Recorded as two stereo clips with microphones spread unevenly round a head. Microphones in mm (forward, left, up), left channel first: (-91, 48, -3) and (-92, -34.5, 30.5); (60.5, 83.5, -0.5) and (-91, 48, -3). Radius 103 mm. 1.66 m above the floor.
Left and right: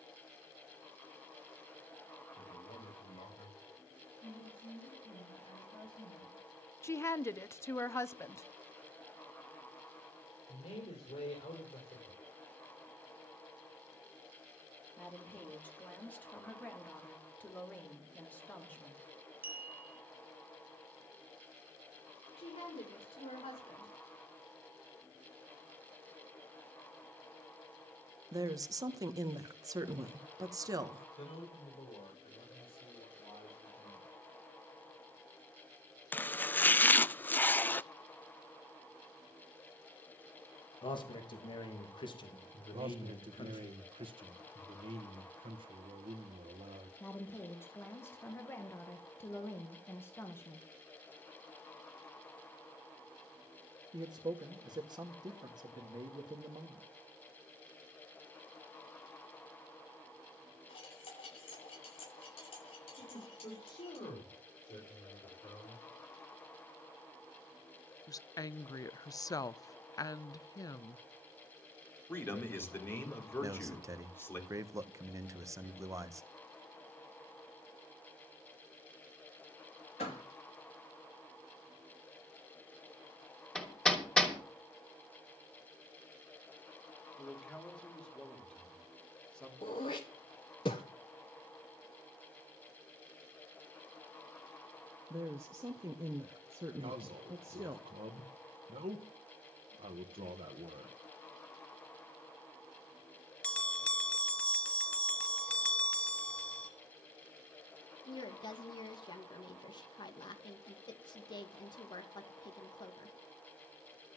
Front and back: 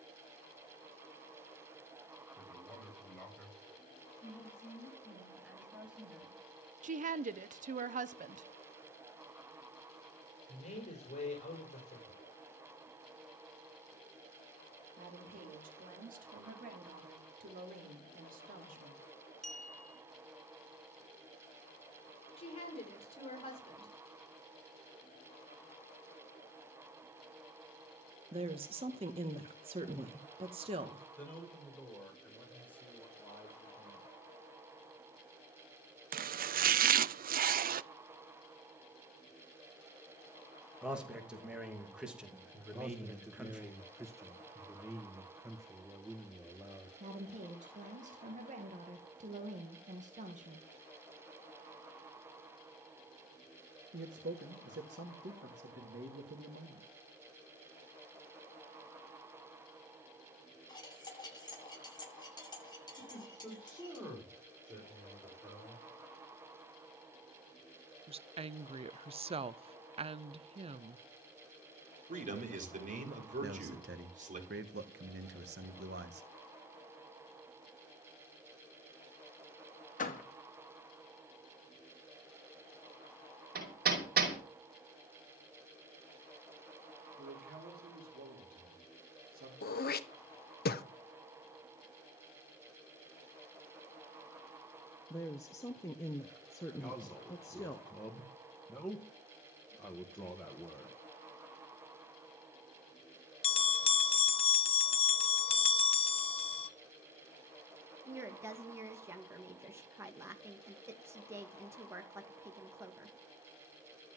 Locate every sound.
2.4 s a man speaking: 95° left, 8.5 m
4.2 s a woman speaking: 110° left, 8.5 m
6.8 s a woman speaking: 155° left, 0.9 m
10.5 s a man speaking: 55° left, 5 m
15.0 s a woman speaking: 165° left, 3 m
19.4 s a clink: 70° right, 0.6 m
22.4 s a woman speaking: 65° left, 6.5 m
28.3 s a woman speaking: 105° right, 1.2 m
31.2 s a man speaking: 90° left, 6 m
36.1 s chopping: 160° left, 0.6 m
40.8 s a man speaking: 110° left, 3 m
42.7 s a man speaking: 90° right, 1.6 m
47.0 s a woman speaking: 155° left, 2 m
53.9 s a man speaking: 130° right, 1.9 m
60.7 s cutlery clinking: 75° left, 9 m
63.0 s a man speaking: 115° left, 6 m
68.1 s a woman speaking: 140° left, 0.7 m
72.1 s a man speaking: 155° left, 4 m
73.4 s a man speaking: 130° right, 1.3 m
80.0 s a door slam: 45° left, 2.5 m
83.5 s hammering: 175° left, 5.5 m
87.2 s a man speaking: 170° left, 4 m
89.6 s throat clearing: 35° left, 1.1 m
95.1 s a woman speaking: 55° right, 0.7 m
96.8 s a man speaking: 75° right, 1.3 m
103.4 s a bell: 15° right, 1.0 m
108.0 s a woman speaking: 120° left, 2.5 m